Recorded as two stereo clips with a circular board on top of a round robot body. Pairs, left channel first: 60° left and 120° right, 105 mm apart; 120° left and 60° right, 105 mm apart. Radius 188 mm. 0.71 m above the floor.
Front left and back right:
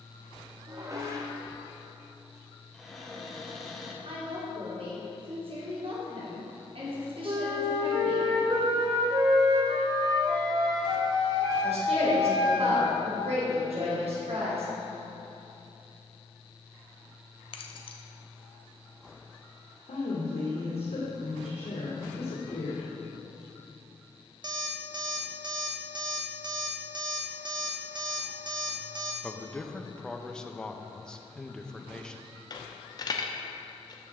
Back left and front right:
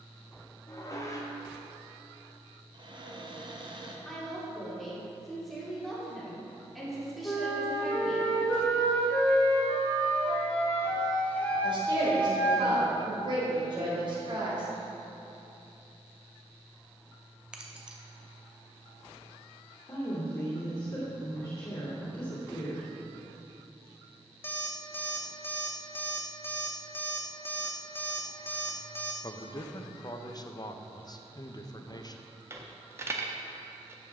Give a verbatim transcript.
I love Bowie since I really love him, and especially Discovery. Our stared at Mister Cobb, who greatly enjoyed my surprise. Finally, the submarine sheriff disappeared. Of the different progress of opulence in different nations.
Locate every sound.
0.7 s dishes clattering: straight behind, 1.1 m
2.7 s a cupboard door: 30° right, 1.6 m
4.0 s a woman speaking: 150° right, 2.5 m
7.2 s a flute: 165° right, 1.5 m
11.6 s a woman speaking: 105° right, 3 m
17.5 s keys jangling: 20° left, 0.9 m
19.9 s a woman speaking: 60° left, 3 m
24.4 s an alarm clock: 170° right, 0.6 m
29.2 s a man speaking: 140° left, 0.9 m
32.5 s a dropped coin: 5° left, 0.7 m